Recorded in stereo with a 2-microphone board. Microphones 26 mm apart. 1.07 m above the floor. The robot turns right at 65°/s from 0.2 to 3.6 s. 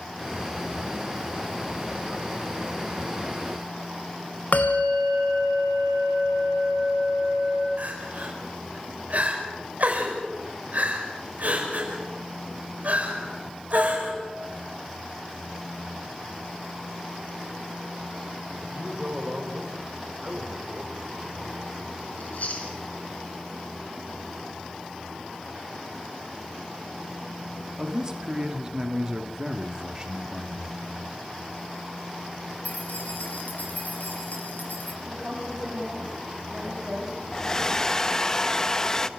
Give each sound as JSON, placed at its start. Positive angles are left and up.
{"t": 4.5, "sound": "a bell", "side_deg": 70, "distance_m": 3.0}
{"t": 7.8, "sound": "crying", "side_deg": -60, "distance_m": 5.5}
{"t": 13.8, "sound": "a piano", "side_deg": 0, "distance_m": 8.0}
{"t": 18.6, "sound": "a man speaking", "side_deg": -50, "distance_m": 3.5}
{"t": 22.2, "sound": "chewing", "side_deg": 60, "distance_m": 5.0}
{"t": 27.8, "sound": "a man speaking", "side_deg": -25, "distance_m": 1.9}
{"t": 32.6, "sound": "keys jangling", "side_deg": 70, "distance_m": 3.0}
{"t": 35.0, "sound": "a woman speaking", "side_deg": -15, "distance_m": 8.0}
{"t": 37.3, "sound": "a hair dryer", "side_deg": 20, "distance_m": 0.8}